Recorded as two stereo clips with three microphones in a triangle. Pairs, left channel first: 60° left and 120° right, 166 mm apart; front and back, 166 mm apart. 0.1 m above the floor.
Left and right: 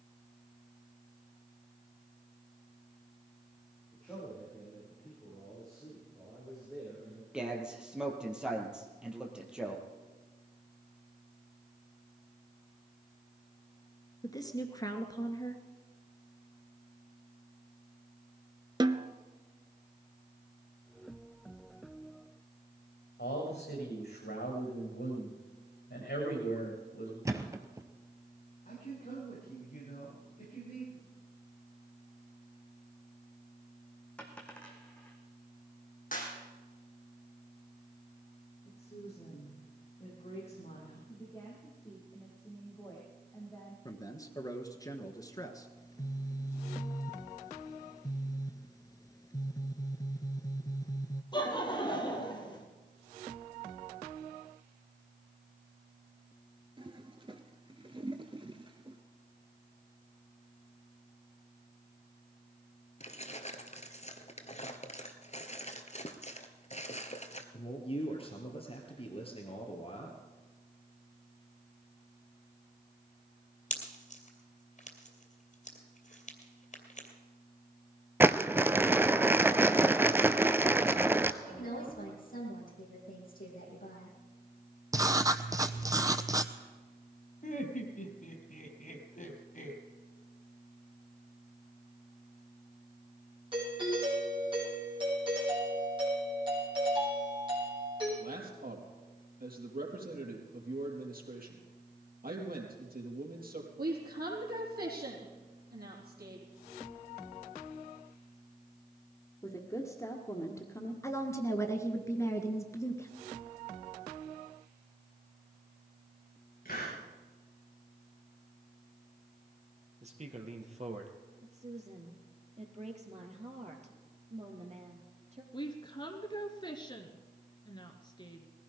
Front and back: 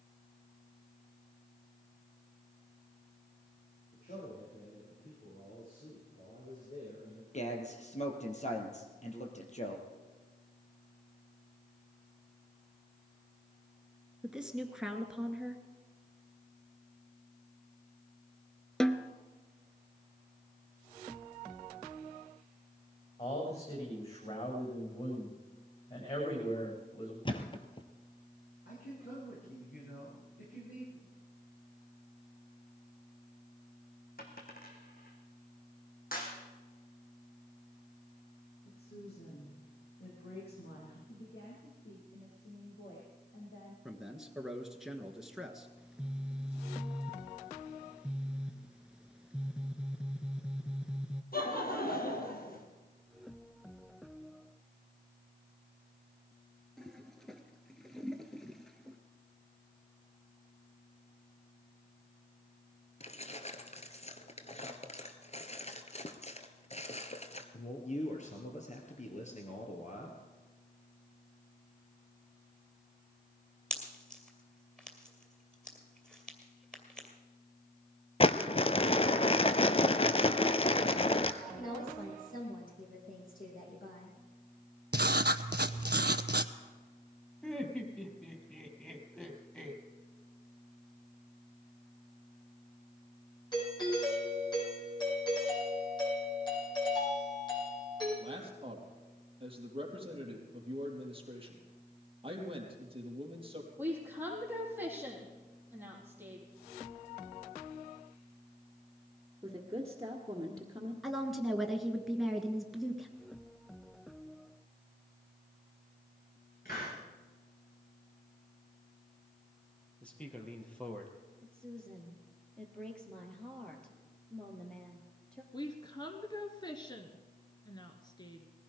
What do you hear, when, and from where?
3.9 s a man speaking: 20° right, 7.5 m; by 7.2 s 35° right, 6.5 m
7.3 s a man speaking: 35° right, 3 m
14.2 s a woman speaking: 95° left, 1.7 m
18.8 s a snare drum: 80° right, 0.6 m
23.2 s a man speaking: 50° left, 7.5 m
27.2 s a thud: 50° right, 1.1 m
28.6 s a man speaking: 15° left, 8 m
34.2 s a dropped coin: 25° right, 2.5 m
36.1 s a clap: 25° left, 3.5 m
38.6 s a woman speaking: 10° left, 6 m
41.1 s a woman speaking: 15° right, 4.5 m
43.9 s a man speaking: 95° left, 1.3 m
45.8 s a phone buzzing: 100° left, 0.5 m
51.3 s laughter: straight ahead, 3 m
56.8 s a toilet flushing: 85° right, 1.1 m
63.0 s keys jangling: 30° left, 1.2 m
67.5 s a man speaking: 20° left, 2 m
73.7 s a pop: 85° left, 2.5 m
78.2 s crumpling: 45° right, 0.5 m
81.4 s a woman speaking: 30° left, 6 m
84.9 s writing: 170° left, 0.6 m
87.4 s laughter: 85° left, 2.5 m
93.5 s a doorbell: 60° right, 6.5 m
98.2 s a man speaking: 130° right, 3.5 m
103.8 s a woman speaking: 100° right, 4 m
109.4 s a woman speaking: 120° left, 1.6 m
111.0 s a woman speaking: 90° left, 1.5 m
116.7 s a hiss: 25° left, 7.5 m
120.0 s a man speaking: 80° right, 2.5 m
121.4 s a woman speaking: 85° right, 3 m
125.5 s a woman speaking: 30° left, 1.2 m